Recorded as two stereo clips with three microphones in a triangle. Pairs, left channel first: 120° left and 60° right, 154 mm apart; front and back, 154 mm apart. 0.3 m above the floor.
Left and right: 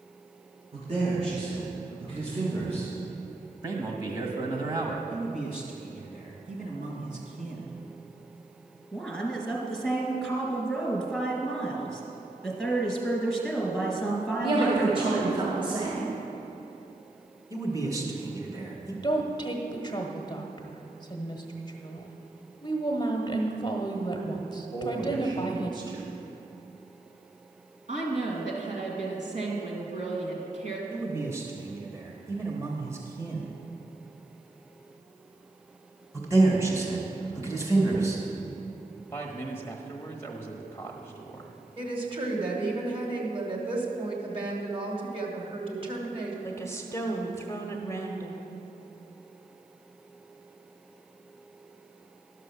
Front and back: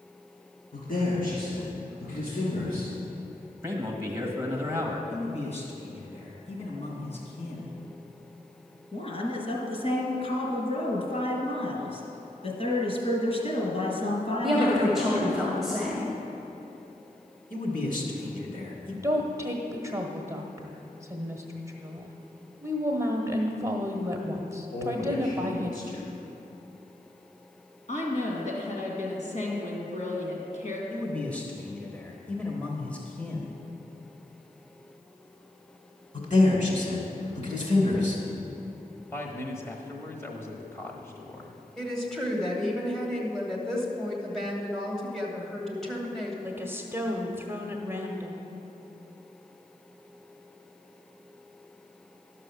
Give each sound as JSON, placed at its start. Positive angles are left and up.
{"t": 0.7, "sound": "a man speaking", "azimuth_deg": -15, "distance_m": 2.5}
{"t": 3.6, "sound": "a man speaking", "azimuth_deg": -115, "distance_m": 1.4}
{"t": 5.1, "sound": "a man speaking", "azimuth_deg": -40, "distance_m": 2.5}
{"t": 8.9, "sound": "a woman speaking", "azimuth_deg": 30, "distance_m": 2.0}
{"t": 14.4, "sound": "a woman speaking", "azimuth_deg": -90, "distance_m": 1.6}
{"t": 17.5, "sound": "a man speaking", "azimuth_deg": 5, "distance_m": 1.9}
{"t": 19.0, "sound": "a woman speaking", "azimuth_deg": 135, "distance_m": 1.1}
{"t": 24.7, "sound": "a man speaking", "azimuth_deg": -5, "distance_m": 2.0}
{"t": 27.9, "sound": "a woman speaking", "azimuth_deg": -35, "distance_m": 2.5}
{"t": 30.9, "sound": "a man speaking", "azimuth_deg": -60, "distance_m": 1.0}
{"t": 36.1, "sound": "a man speaking", "azimuth_deg": 10, "distance_m": 2.5}
{"t": 39.1, "sound": "a man speaking", "azimuth_deg": 60, "distance_m": 1.2}
{"t": 41.8, "sound": "a woman speaking", "azimuth_deg": -85, "distance_m": 1.6}
{"t": 46.4, "sound": "a woman speaking", "azimuth_deg": 140, "distance_m": 1.1}